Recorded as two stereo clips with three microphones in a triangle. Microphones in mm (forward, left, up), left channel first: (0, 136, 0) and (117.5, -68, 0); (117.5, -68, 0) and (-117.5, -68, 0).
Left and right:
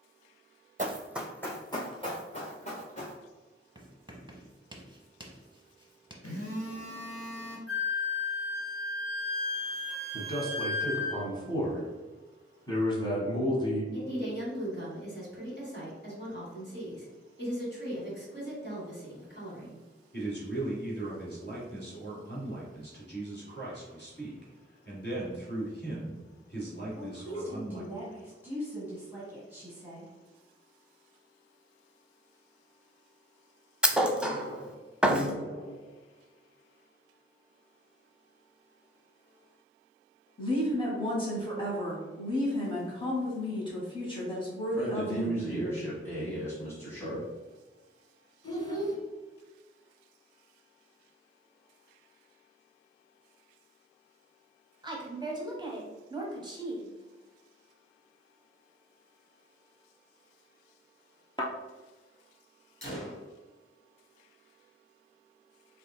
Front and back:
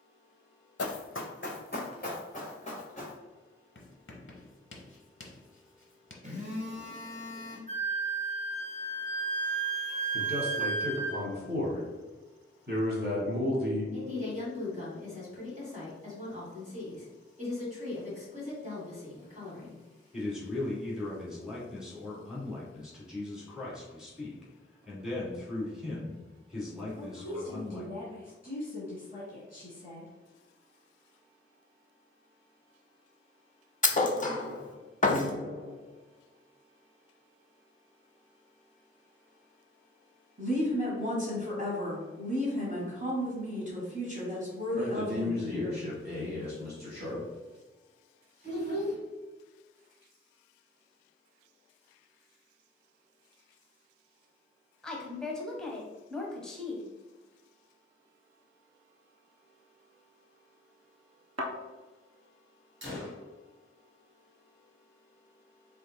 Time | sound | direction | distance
0.8 | running footsteps | straight ahead | 0.6 m
3.8 | writing | 10° left | 0.7 m
6.2 | a phone buzzing | 125° left | 1.5 m
7.7 | a flute | 125° left | 0.9 m
10.1 | a man speaking | 175° right | 1.3 m
13.9 | a woman speaking | 135° left | 1.7 m
20.1 | a man speaking | 95° left | 1.9 m
27.0 | a woman speaking | 20° left | 1.5 m
33.8 | a thud | 25° left | 0.6 m
40.4 | a woman speaking | 170° left | 1.4 m
44.8 | a man speaking | 165° right | 1.3 m
48.4 | a child speaking | 50° left | 1.6 m
54.8 | a woman speaking | 85° right | 0.9 m
61.4 | a thud | 170° right | 0.7 m
62.8 | a gunshot | 150° left | 1.3 m